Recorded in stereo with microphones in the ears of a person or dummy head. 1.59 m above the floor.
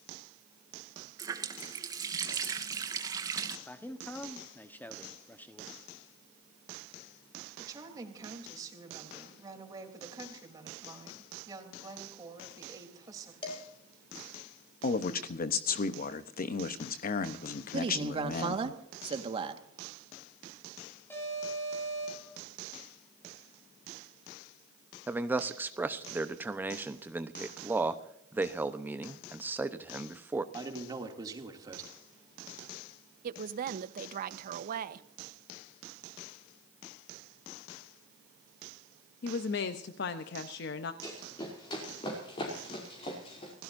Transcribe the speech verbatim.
Him come? They shouted, rushing up. The charming countess, you remember, ran away with a countryman of mine, young Glencore of the eighth Hussars. All of which convinced Sweetwater that the Englishman's errand was in connection with Good evening, Grandfather, said the lad. Having thus expressed their determination to vindicate the law, they held a meeting and cited him before... I didn't know it was you at first. It was then that they dragged her away. He was amazed to find the cashier not...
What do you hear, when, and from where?
1.2 s a running tap: 20° right (ahead or behind), 1.0 m
3.7 s a man speaking: 15° left (ahead or behind), 1.1 m
7.6 s a woman speaking: 25° right (ahead or behind), 3.5 m
13.4 s dishes clattering: 30° left (ahead or behind), 6.5 m
14.8 s a man speaking: 50° left (ahead or behind), 0.9 m
17.7 s a man speaking: 35° right (ahead or behind), 1.6 m
21.1 s an alarm: 15° left (ahead or behind), 8.5 m
25.1 s a man speaking: 5° right (ahead or behind), 0.8 m
30.5 s a man speaking: 25° right (ahead or behind), 2.5 m
33.2 s a woman speaking: 55° right (ahead or behind), 0.9 m
39.2 s a woman speaking: 65° left (ahead or behind), 0.8 m
41.0 s running footsteps: 25° left (ahead or behind), 5.5 m; by 43.5 s 35° left (ahead or behind), 6 m